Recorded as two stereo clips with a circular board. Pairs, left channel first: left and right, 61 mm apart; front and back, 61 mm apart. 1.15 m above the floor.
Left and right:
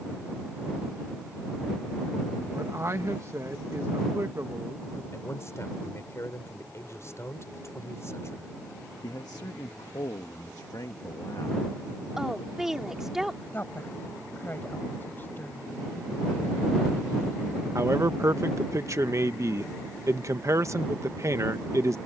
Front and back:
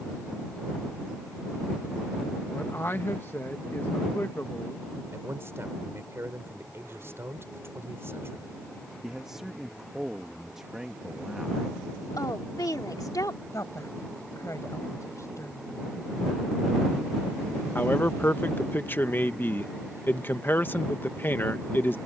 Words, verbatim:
What I have said is applicable. At one step, we may carry them from the age of stone to the twentieth century. He has certain cold and the strength to laugh. Oh, Felix, don't... Stop that, cried Alfonso sternly. However perfect the picture may be, in comparison with the painter, it is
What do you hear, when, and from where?
2.5 s a man speaking: 50° right
5.1 s a man speaking: 135° left
9.0 s a man speaking: 100° left
12.2 s a woman speaking: 5° right
13.5 s a woman speaking: 35° left
17.8 s a man speaking: 55° right